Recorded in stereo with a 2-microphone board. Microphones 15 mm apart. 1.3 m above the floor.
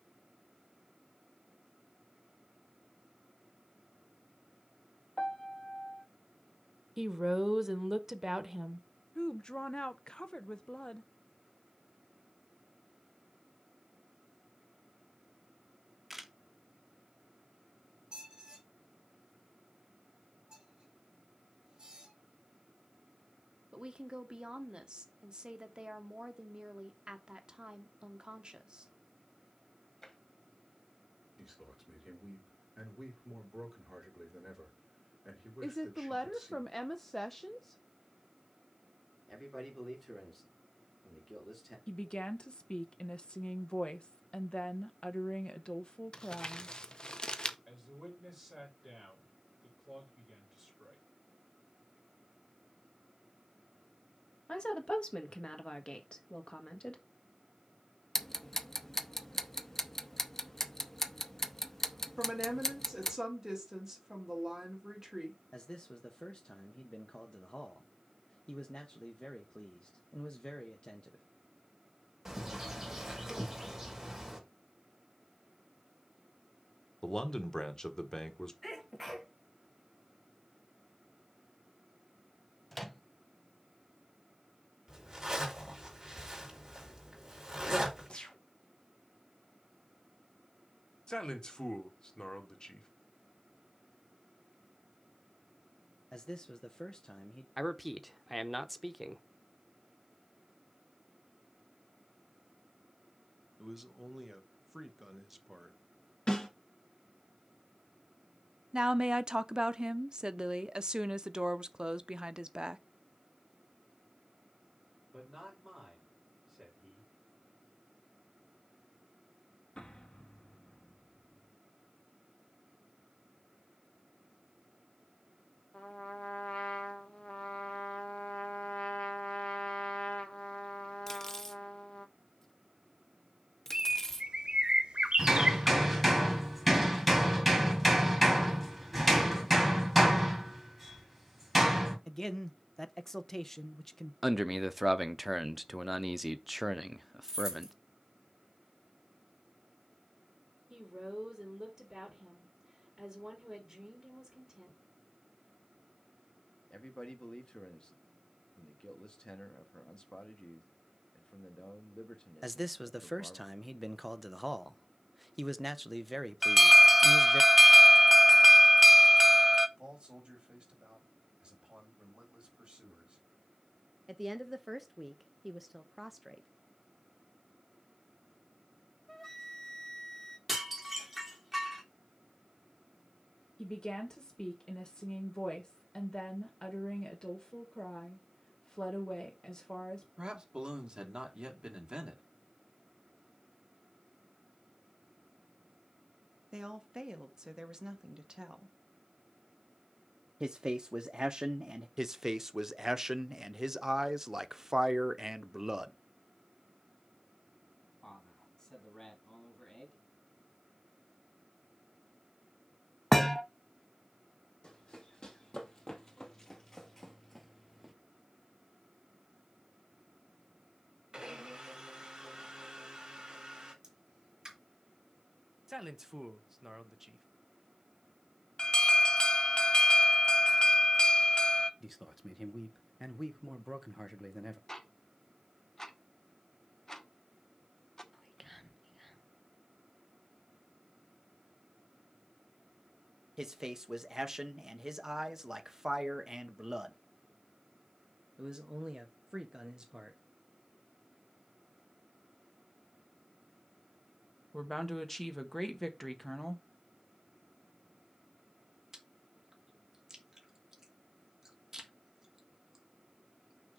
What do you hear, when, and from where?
5.2 s a piano: 35° left (ahead or behind), 0.6 m
7.0 s a woman speaking: 15° right (ahead or behind), 0.7 m
9.2 s a woman speaking: 55° left (ahead or behind), 0.6 m
16.1 s a camera shutter: 15° right (ahead or behind), 0.9 m
18.1 s a squeak: 60° right (ahead or behind), 3 m
23.7 s a woman speaking: 65° right (ahead or behind), 1.2 m
30.0 s tapping: 45° left (ahead or behind), 1.8 m
31.4 s a man speaking: 25° right (ahead or behind), 3 m
35.6 s a woman speaking: 5° left (ahead or behind), 0.5 m
39.3 s a man speaking: 5° left (ahead or behind), 2.5 m
41.9 s a woman speaking: 70° left (ahead or behind), 0.8 m
46.1 s crumpling: 45° left (ahead or behind), 0.6 m
47.7 s a man speaking: 20° right (ahead or behind), 3 m
54.5 s a woman speaking: 85° left, 1.4 m
58.1 s ticking: 25° left (ahead or behind), 0.7 m
62.2 s a woman speaking: 30° right (ahead or behind), 3.5 m
65.5 s a man speaking: 75° left (ahead or behind), 0.8 m
72.2 s a bird: 25° right (ahead or behind), 3 m
77.0 s a man speaking: 45° left (ahead or behind), 1.1 m
78.6 s a sneeze: centre (ahead or behind), 2.5 m
82.7 s a microwave: centre (ahead or behind), 0.9 m
84.9 s a zipper: 35° right (ahead or behind), 3.5 m
88.1 s a gunshot: 70° left (ahead or behind), 1.4 m
91.1 s a man speaking: 60° left (ahead or behind), 1.5 m
96.1 s a man speaking: 40° left (ahead or behind), 0.7 m
97.6 s a man speaking: 10° left (ahead or behind), 0.7 m
103.6 s a man speaking: 20° right (ahead or behind), 1.1 m
106.3 s a snare drum: 60° left (ahead or behind), 2.5 m
108.7 s a woman speaking: 45° right (ahead or behind), 0.6 m
115.1 s a man speaking: 15° right (ahead or behind), 3 m
119.8 s an explosion: 70° left (ahead or behind), 1.3 m
125.7 s a trumpet: 75° left (ahead or behind), 0.9 m
131.1 s cutlery clinking: 25° left (ahead or behind), 0.5 m
133.7 s a bird: 75° right (ahead or behind), 1.0 m
135.2 s hammering: 5° right (ahead or behind), 3 m
142.1 s a man speaking: 15° left (ahead or behind), 0.6 m
144.2 s a man speaking: centre (ahead or behind), 0.6 m
147.2 s keys jangling: 35° right (ahead or behind), 3.5 m
150.7 s a woman speaking: 35° right (ahead or behind), 3.5 m
156.7 s a man speaking: 65° left (ahead or behind), 1.2 m
162.4 s a man speaking: 10° right (ahead or behind), 0.6 m
166.4 s an alarm: 5° right (ahead or behind), 0.6 m
169.8 s a man speaking: 65° right (ahead or behind), 3 m
174.1 s a woman speaking: 10° right (ahead or behind), 0.6 m
179.1 s a flute: 25° left (ahead or behind), 0.7 m
180.5 s dishes clattering: 10° right (ahead or behind), 2.5 m
183.6 s a woman speaking: 55° left (ahead or behind), 1.8 m
190.2 s a man speaking: 60° right (ahead or behind), 1.8 m
196.5 s a woman speaking: 50° right (ahead or behind), 1.2 m
200.4 s a man speaking: 50° right (ahead or behind), 0.5 m
202.0 s a man speaking: 20° right (ahead or behind), 0.6 m
208.0 s a man speaking: 50° left (ahead or behind), 2.5 m
213.1 s a thud: 15° left (ahead or behind), 0.5 m
214.6 s running footsteps: 65° left (ahead or behind), 3 m; by 217.9 s 10° right (ahead or behind), 1.3 m
221.1 s a blender: 55° right (ahead or behind), 3.5 m
223.8 s a pop: 50° right (ahead or behind), 3.5 m
225.7 s a man speaking: 30° right (ahead or behind), 0.9 m
228.6 s an alarm: 45° left (ahead or behind), 0.7 m
231.8 s a man speaking: 15° right (ahead or behind), 1.1 m
234.7 s ticking: 25° left (ahead or behind), 0.9 m
238.1 s whispering: 10° right (ahead or behind), 0.8 m
243.4 s a man speaking: 30° right (ahead or behind), 1.0 m
248.4 s a man speaking: 50° right (ahead or behind), 0.9 m
254.5 s a woman speaking: 5° left (ahead or behind), 1.2 m
258.9 s chewing: 35° right (ahead or behind), 1.7 m